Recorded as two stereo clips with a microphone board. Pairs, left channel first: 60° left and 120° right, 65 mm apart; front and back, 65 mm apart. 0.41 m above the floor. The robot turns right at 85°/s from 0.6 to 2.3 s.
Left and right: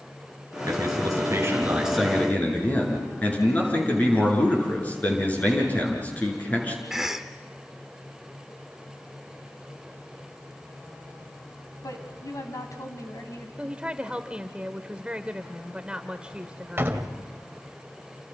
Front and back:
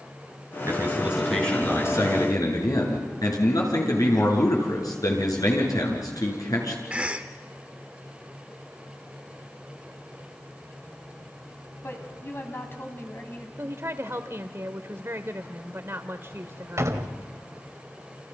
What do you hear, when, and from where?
0.7 s a man speaking: 145° right, 7 m; by 6.8 s 5° right, 7 m
6.9 s a cough: 170° left, 0.8 m
11.8 s a woman speaking: 50° left, 3.5 m
13.6 s a woman speaking: 175° left, 1.1 m
16.8 s a door slam: 165° right, 1.6 m